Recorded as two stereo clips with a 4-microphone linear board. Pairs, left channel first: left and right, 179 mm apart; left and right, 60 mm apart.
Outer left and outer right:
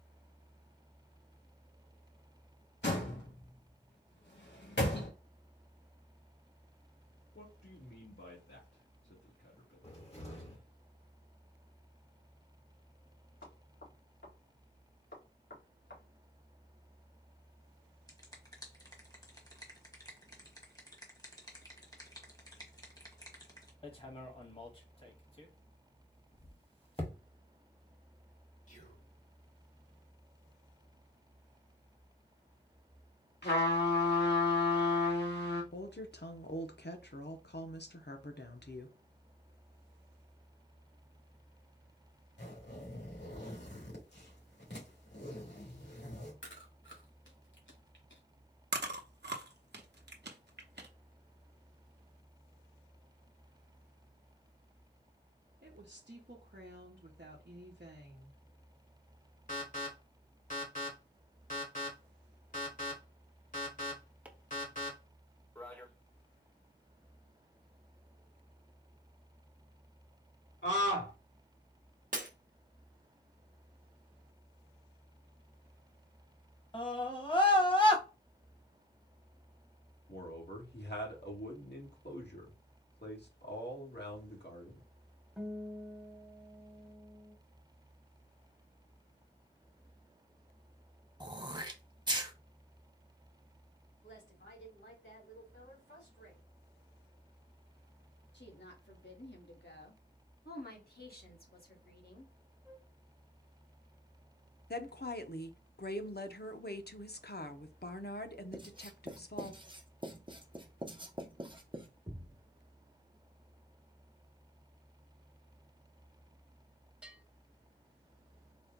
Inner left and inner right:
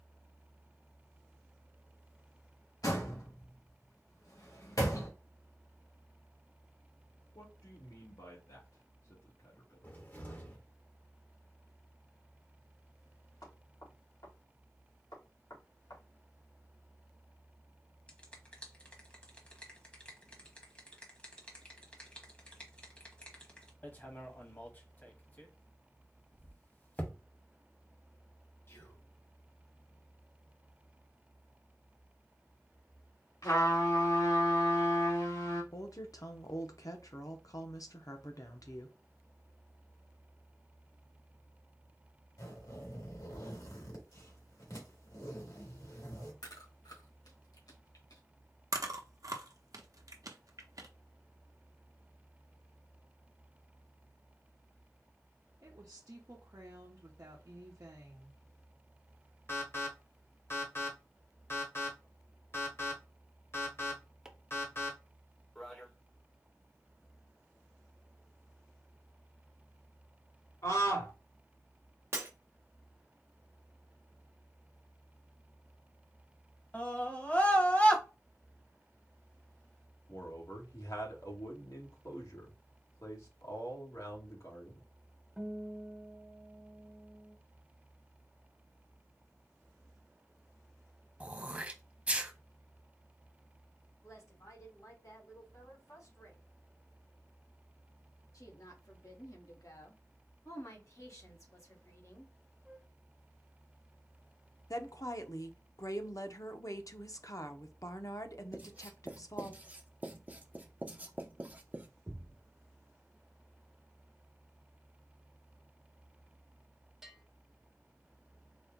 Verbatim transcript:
What do you mean by that? Said the caterpillar. Let's hammer on mulch, take two. You. Hold your tongue, old catch, or I'll call Mister Harper down to you. It was steeple-crowned without any vane. Roger. Ah! Ah! Moreover, he had a wooden enclosure placed all around the garden. Blessed if I didn't let that little fella frustrate. She had not forbidden him to go. All my patience was her greeting. Then quietly, Graham led her away to his car with Barnard and the detectives following.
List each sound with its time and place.
2.8 s a door slam: 70° left (ahead or behind), 1.5 m
7.3 s a man speaking: 70° left (ahead or behind), 1.6 m
9.8 s a cupboard door: 35° left (ahead or behind), 1.2 m
13.4 s knocking: 80° left, 2 m
18.1 s a finger snap: 20° left (ahead or behind), 1.2 m
23.8 s hammering: 30° left (ahead or behind), 1.0 m
28.7 s whispering: 40° left (ahead or behind), 1.5 m
33.4 s a trumpet: 65° left (ahead or behind), 1.5 m
35.7 s a woman speaking: 65° left (ahead or behind), 0.7 m
42.4 s a zipper: 70° left (ahead or behind), 1.8 m
46.4 s chewing: 80° left, 1.6 m
48.7 s chewing: 65° right (ahead or behind), 0.8 m
55.6 s a woman speaking: 55° right (ahead or behind), 0.8 m
59.5 s an alarm: 45° left (ahead or behind), 1.5 m
64.2 s chopping: 10° right (ahead or behind), 0.7 m
65.5 s a man speaking: 15° left (ahead or behind), 1.0 m
70.6 s a scream: 70° left (ahead or behind), 2.0 m
72.1 s breaking glass: 45° right (ahead or behind), 0.9 m
76.7 s a scream: 25° left (ahead or behind), 1.3 m
80.1 s a man speaking: 65° left (ahead or behind), 1.5 m
85.4 s a guitar: centre (ahead or behind), 1.1 m
91.2 s throat clearing: 25° right (ahead or behind), 0.6 m
94.0 s a woman speaking: 70° left (ahead or behind), 2.5 m
98.3 s a woman speaking: 65° left (ahead or behind), 1.3 m
100.5 s a woman speaking: 55° left (ahead or behind), 1.3 m
102.7 s a flute: 10° right (ahead or behind), 0.8 m
104.7 s a woman speaking: 60° left (ahead or behind), 0.6 m
108.5 s writing: 25° right (ahead or behind), 0.6 m
112.1 s a thud: 35° right (ahead or behind), 1.3 m
117.0 s a bell: 5° right (ahead or behind), 1.2 m